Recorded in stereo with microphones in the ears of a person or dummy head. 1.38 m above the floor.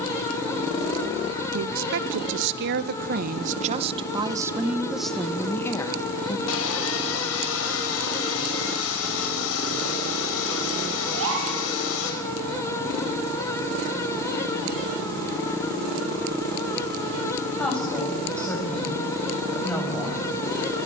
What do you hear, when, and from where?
1.5 s a woman speaking: 80° right, 2 m; by 6.4 s 25° left (ahead or behind), 1.9 m
6.5 s sawing: 80° left, 4 m
11.1 s a gasp: 80° right, 7 m
17.6 s a woman speaking: 10° left (ahead or behind), 9 m